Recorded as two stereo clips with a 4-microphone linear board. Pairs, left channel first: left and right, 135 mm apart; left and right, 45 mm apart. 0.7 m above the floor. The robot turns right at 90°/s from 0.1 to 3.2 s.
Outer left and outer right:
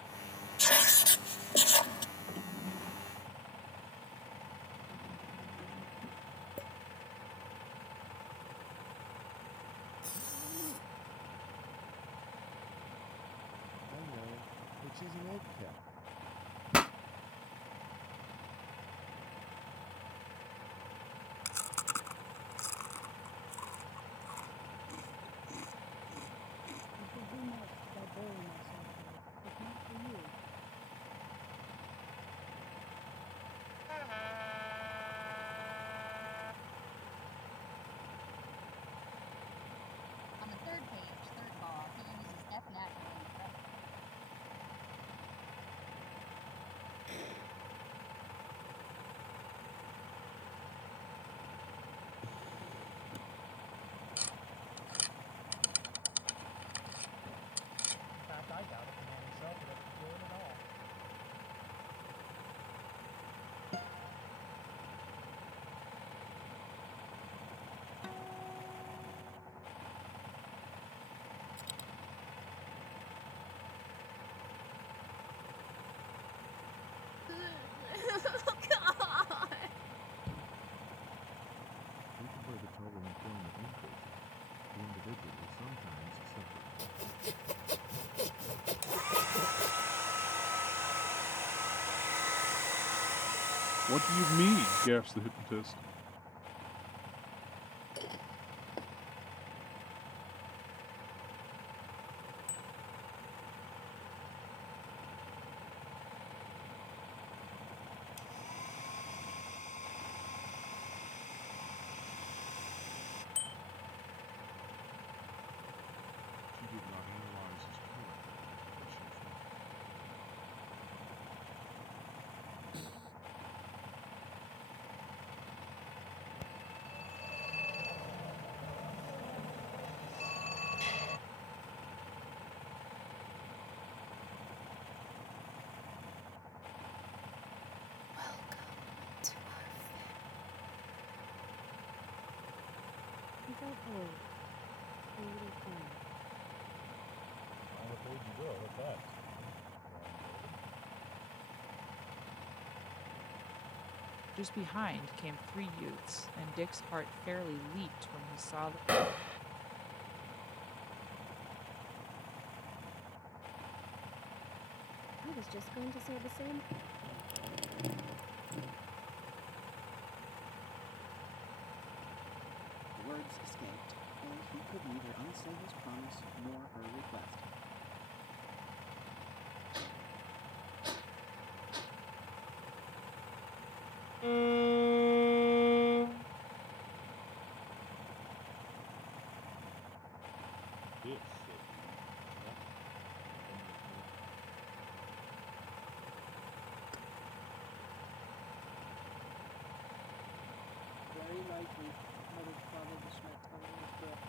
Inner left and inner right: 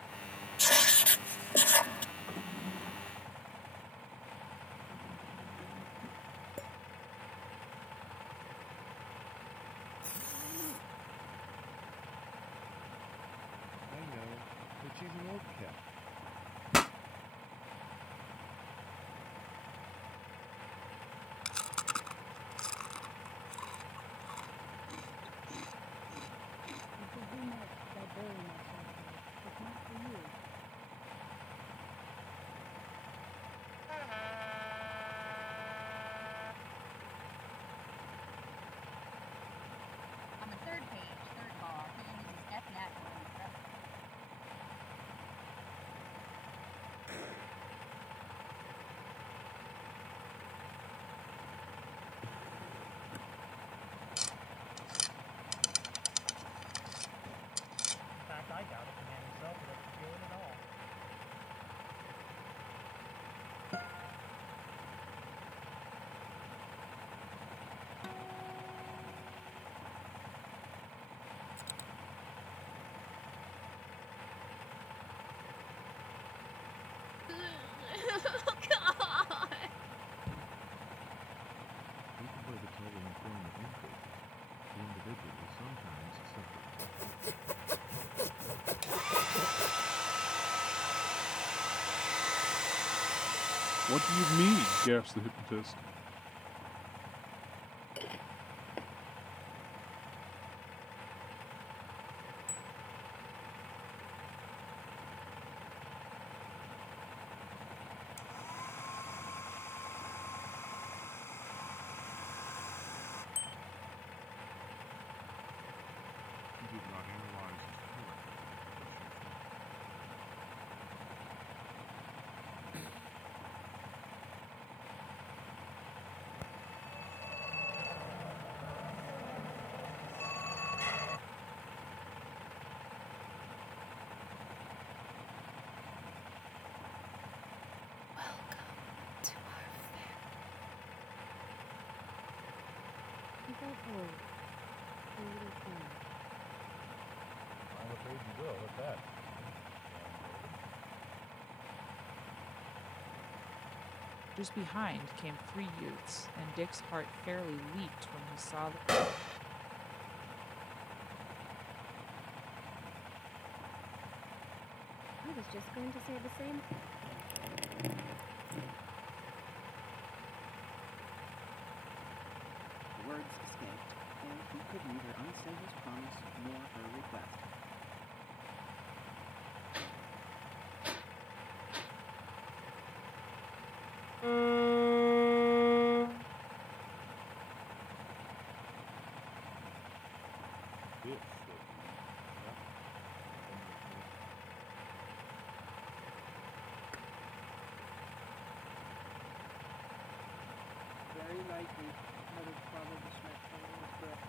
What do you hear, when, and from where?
0.6 s writing: straight ahead; by 2.0 s 135° left
2.1 s a drawer: 90° right; by 6.4 s centre (ahead or behind)
6.6 s a clink: 10° right (ahead or behind)
10.0 s a zipper: 35° left (ahead or behind)
13.9 s a man speaking: 35° right (ahead or behind)
16.7 s a pop: 10° right (ahead or behind)
21.4 s chewing: 20° left (ahead or behind)
27.0 s a man speaking: 35° left (ahead or behind)
33.9 s a trumpet: centre (ahead or behind)
40.4 s a woman speaking: 35° left (ahead or behind)
47.1 s a gunshot: 70° right (ahead or behind)
52.2 s a drawer: 50° right (ahead or behind)
54.2 s tapping: 15° right (ahead or behind)
58.2 s a man speaking: 35° left (ahead or behind)
63.7 s a guitar: 60° right (ahead or behind)
68.0 s a guitar: 10° right (ahead or behind)
71.6 s a dropped coin: 80° left
77.3 s crying: 25° right (ahead or behind)
80.3 s a thud: 5° left (ahead or behind)
82.2 s a man speaking: 25° right (ahead or behind)
86.8 s sawing: 75° left (ahead or behind)
88.8 s a hair dryer: 20° right (ahead or behind)
93.9 s a man speaking: 5° left (ahead or behind)
98.0 s dishes clattering: 35° left (ahead or behind)
102.5 s a bicycle bell: 70° right (ahead or behind)
108.2 s a hair dryer: 80° left
113.3 s a bicycle bell: 55° right (ahead or behind)
116.5 s a man speaking: 55° right (ahead or behind)
122.7 s a snare drum: 40° right (ahead or behind)
126.4 s a phone ringing: 70° left (ahead or behind)
138.2 s whispering: 30° right (ahead or behind)
143.5 s a woman speaking: 10° left (ahead or behind)
147.7 s a man speaking: 55° left (ahead or behind)
154.4 s a woman speaking: 5° right (ahead or behind)
158.9 s a gunshot: 15° right (ahead or behind)
165.2 s a woman speaking: 30° left (ahead or behind)
166.7 s dripping: 45° right (ahead or behind)
173.0 s a man speaking: 40° left (ahead or behind)
179.7 s a whoosh: 35° right (ahead or behind)
184.2 s a violin: 65° left (ahead or behind)
191.0 s a man speaking: 65° right (ahead or behind)
196.9 s keys jangling: 40° right (ahead or behind)
201.0 s a woman speaking: 45° left (ahead or behind)